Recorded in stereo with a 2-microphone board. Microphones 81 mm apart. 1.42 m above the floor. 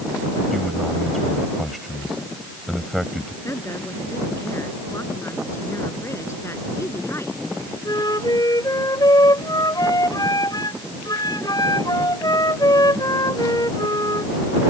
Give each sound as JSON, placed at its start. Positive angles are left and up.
{"t": 0.5, "sound": "a man speaking", "side_deg": 0}
{"t": 3.4, "sound": "a woman speaking", "side_deg": 35}
{"t": 7.8, "sound": "a flute", "side_deg": 55}